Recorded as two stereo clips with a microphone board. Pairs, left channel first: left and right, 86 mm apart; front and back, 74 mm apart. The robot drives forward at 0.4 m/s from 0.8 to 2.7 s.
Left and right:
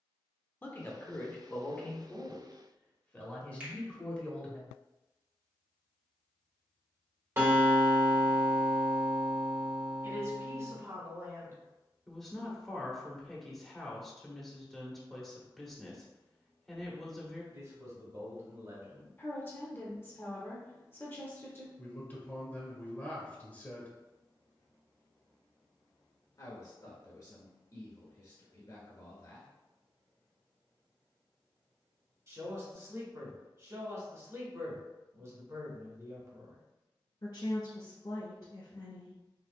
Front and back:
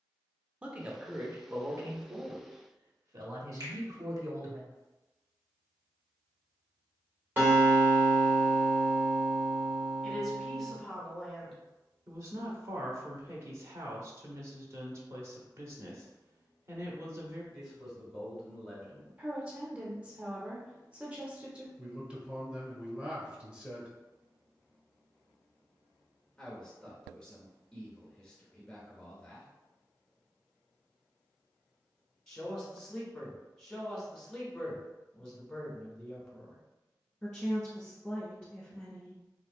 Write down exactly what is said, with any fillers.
Plucking up courage, Bobo came forward, fell on his knee before the old man. It is peace upon the land. It was not far from Peggy's house to Missus Dunn's place of business, and it was a very... This was the golden legend. Her attendants, however, suggested to... We looked upon them and we laughed and said... I always thought there was some evil history back of all that. "Show us the sleeper! Show us the sleeper!" was the burden of the uproar. Her chance was slight, if any.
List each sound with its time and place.
0.6 s a man speaking: 130° left, 0.8 m; by 4.6 s 165° left, 1.3 m
3.6 s a finger snap: 160° right, 1.8 m
7.4 s a guitar: 130° right, 1.6 m
10.0 s a woman speaking: 90° right, 1.4 m
12.1 s a woman speaking: straight behind, 1.0 m
17.5 s a man speaking: 100° right, 1.6 m
19.2 s a woman speaking: 130° left, 0.8 m
21.8 s a man speaking: 125° left, 1.0 m
26.4 s a man speaking: 75° left, 1.4 m
32.3 s a man speaking: 80° right, 1.4 m
37.2 s a woman speaking: 75° left, 1.1 m